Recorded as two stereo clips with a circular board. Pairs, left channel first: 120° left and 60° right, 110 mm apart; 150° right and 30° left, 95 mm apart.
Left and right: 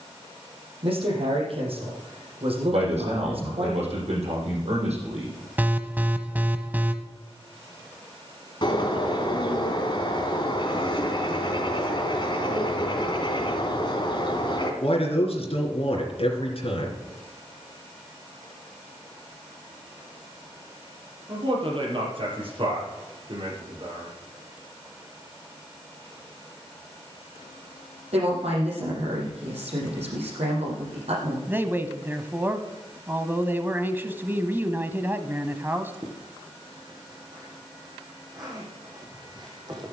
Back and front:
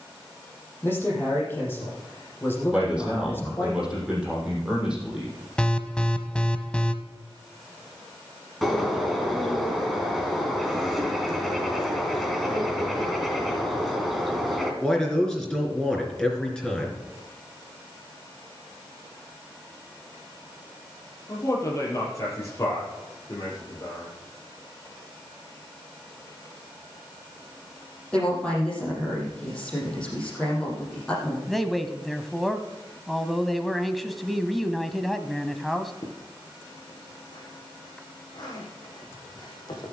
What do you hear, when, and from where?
0.8 s a man speaking: 85° right, 6.5 m
2.7 s a man speaking: 55° right, 6.5 m
5.6 s an alarm: 95° right, 0.9 m
8.6 s a bird: 120° left, 2.5 m
14.8 s a man speaking: 130° left, 3 m
21.3 s a man speaking: 95° right, 5.5 m
28.1 s a woman speaking: 70° right, 6 m
31.5 s a man speaking: 65° right, 1.0 m
36.0 s a zipper: 110° right, 4 m